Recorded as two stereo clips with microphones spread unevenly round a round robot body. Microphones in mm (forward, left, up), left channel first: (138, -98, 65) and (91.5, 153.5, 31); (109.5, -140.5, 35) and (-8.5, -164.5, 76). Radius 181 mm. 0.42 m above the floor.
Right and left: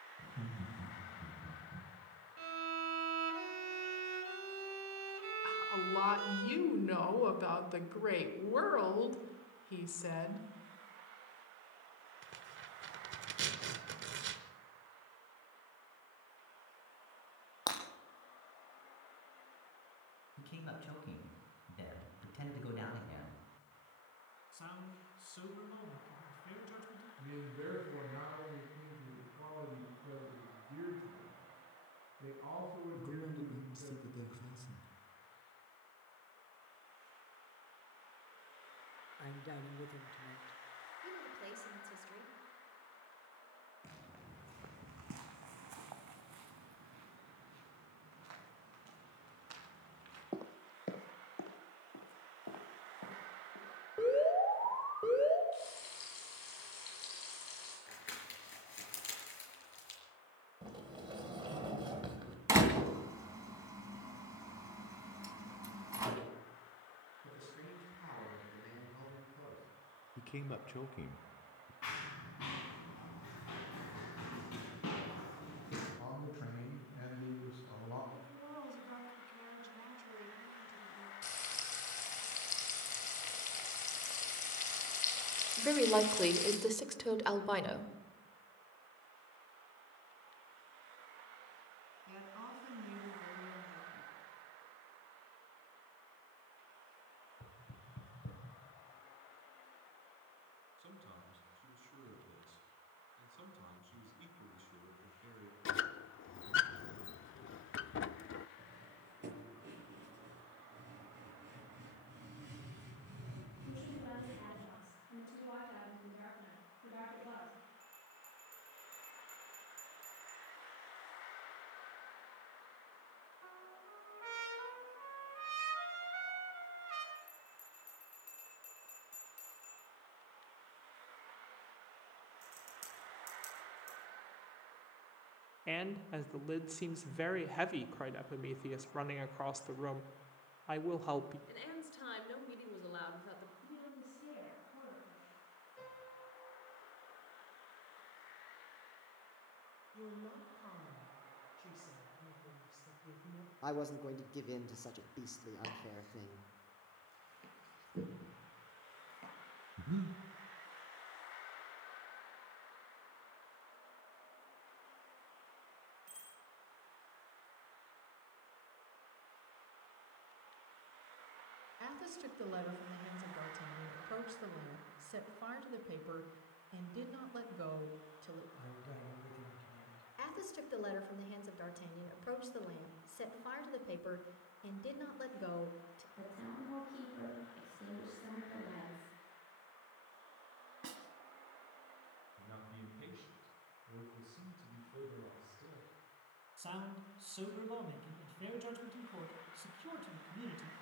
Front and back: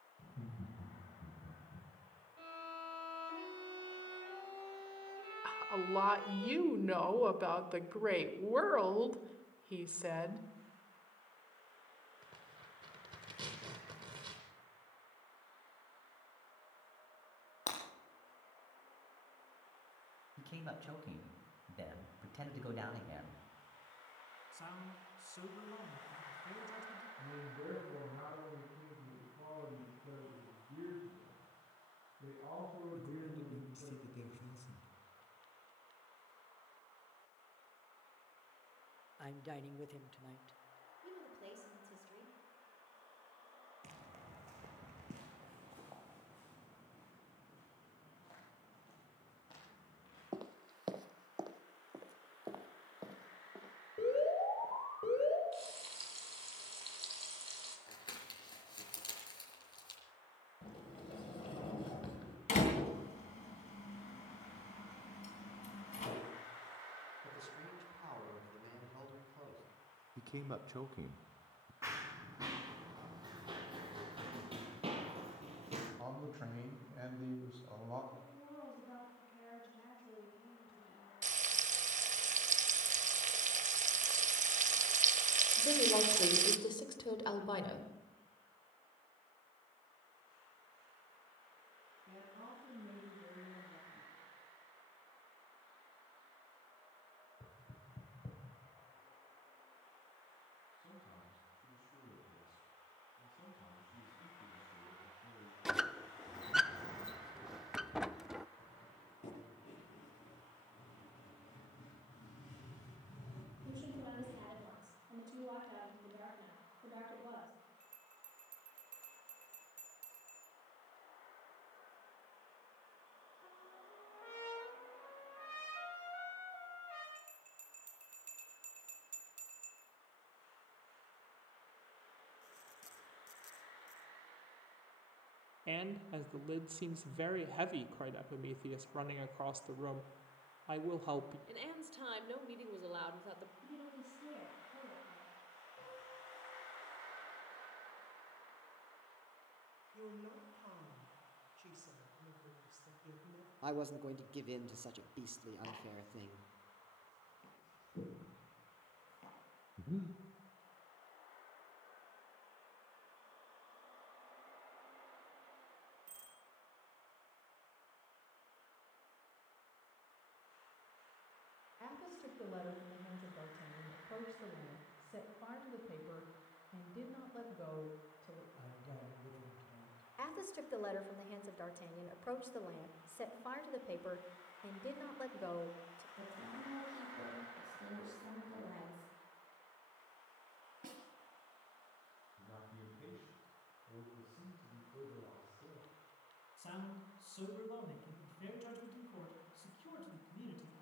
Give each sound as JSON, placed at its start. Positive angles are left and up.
{"t": 0.2, "sound": "laughter", "azimuth_deg": 45, "distance_m": 3.0}
{"t": 2.4, "sound": "a violin", "azimuth_deg": 125, "distance_m": 2.0}
{"t": 5.4, "sound": "a woman speaking", "azimuth_deg": -75, "distance_m": 1.7}
{"t": 12.2, "sound": "tearing paper", "azimuth_deg": 125, "distance_m": 0.9}
{"t": 17.7, "sound": "breaking glass", "azimuth_deg": -5, "distance_m": 3.5}
{"t": 20.4, "sound": "a man speaking", "azimuth_deg": -100, "distance_m": 2.5}
{"t": 24.5, "sound": "a man speaking", "azimuth_deg": -50, "distance_m": 3.5}
{"t": 27.2, "sound": "a man speaking", "azimuth_deg": 145, "distance_m": 3.0}
{"t": 33.0, "sound": "a man speaking", "azimuth_deg": -5, "distance_m": 3.5}
{"t": 39.2, "sound": "a man speaking", "azimuth_deg": -55, "distance_m": 1.1}
{"t": 41.0, "sound": "a woman speaking", "azimuth_deg": 140, "distance_m": 1.9}
{"t": 43.8, "sound": "footsteps", "azimuth_deg": -160, "distance_m": 1.6}
{"t": 50.3, "sound": "footsteps", "azimuth_deg": 175, "distance_m": 0.5}
{"t": 54.0, "sound": "an alarm", "azimuth_deg": 5, "distance_m": 10.0}
{"t": 55.5, "sound": "frying", "azimuth_deg": -125, "distance_m": 4.5}
{"t": 57.9, "sound": "crumpling", "azimuth_deg": -40, "distance_m": 5.5}
{"t": 60.6, "sound": "a sliding door", "azimuth_deg": 35, "distance_m": 3.0}
{"t": 62.5, "sound": "a door slam", "azimuth_deg": 25, "distance_m": 3.5}
{"t": 67.2, "sound": "a man speaking", "azimuth_deg": -130, "distance_m": 4.5}
{"t": 70.2, "sound": "a man speaking", "azimuth_deg": -105, "distance_m": 0.8}
{"t": 71.8, "sound": "running footsteps", "azimuth_deg": -105, "distance_m": 4.0}
{"t": 76.0, "sound": "a man speaking", "azimuth_deg": -100, "distance_m": 2.5}
{"t": 78.1, "sound": "a woman speaking", "azimuth_deg": 95, "distance_m": 3.5}
{"t": 81.2, "sound": "frying", "azimuth_deg": -150, "distance_m": 0.8}
{"t": 85.6, "sound": "a woman speaking", "azimuth_deg": 15, "distance_m": 2.0}
{"t": 92.1, "sound": "a woman speaking", "azimuth_deg": 130, "distance_m": 4.0}
{"t": 97.4, "sound": "knocking", "azimuth_deg": -30, "distance_m": 2.5}
{"t": 100.8, "sound": "a man speaking", "azimuth_deg": 65, "distance_m": 5.0}
{"t": 105.7, "sound": "a squeak", "azimuth_deg": -60, "distance_m": 0.6}
{"t": 108.6, "sound": "cutlery clinking", "azimuth_deg": 55, "distance_m": 7.0}
{"t": 113.7, "sound": "a woman speaking", "azimuth_deg": -115, "distance_m": 9.5}
{"t": 117.8, "sound": "a bell", "azimuth_deg": 175, "distance_m": 1.7}
{"t": 123.4, "sound": "a trumpet", "azimuth_deg": 90, "distance_m": 5.0}
{"t": 127.2, "sound": "a bell", "azimuth_deg": -150, "distance_m": 3.0}
{"t": 132.4, "sound": "a crack", "azimuth_deg": 70, "distance_m": 6.5}
{"t": 135.7, "sound": "a woman speaking", "azimuth_deg": 175, "distance_m": 0.8}
{"t": 141.5, "sound": "a woman speaking", "azimuth_deg": -125, "distance_m": 1.5}
{"t": 143.6, "sound": "a woman speaking", "azimuth_deg": -120, "distance_m": 4.0}
{"t": 145.8, "sound": "a piano", "azimuth_deg": 10, "distance_m": 8.5}
{"t": 149.9, "sound": "a woman speaking", "azimuth_deg": -160, "distance_m": 2.5}
{"t": 153.6, "sound": "a man speaking", "azimuth_deg": -155, "distance_m": 0.9}
{"t": 155.6, "sound": "chopping", "azimuth_deg": 50, "distance_m": 6.0}
{"t": 159.8, "sound": "breathing", "azimuth_deg": 120, "distance_m": 1.1}
{"t": 166.1, "sound": "a bicycle bell", "azimuth_deg": 165, "distance_m": 6.5}
{"t": 171.8, "sound": "a woman speaking", "azimuth_deg": 85, "distance_m": 2.0}
{"t": 178.6, "sound": "a man speaking", "azimuth_deg": -30, "distance_m": 8.0}
{"t": 180.2, "sound": "a woman speaking", "azimuth_deg": -50, "distance_m": 2.0}
{"t": 186.2, "sound": "a woman speaking", "azimuth_deg": -170, "distance_m": 7.5}
{"t": 190.8, "sound": "a snare drum", "azimuth_deg": 150, "distance_m": 1.4}
{"t": 192.4, "sound": "a man speaking", "azimuth_deg": 90, "distance_m": 3.0}
{"t": 196.6, "sound": "a man speaking", "azimuth_deg": 35, "distance_m": 4.0}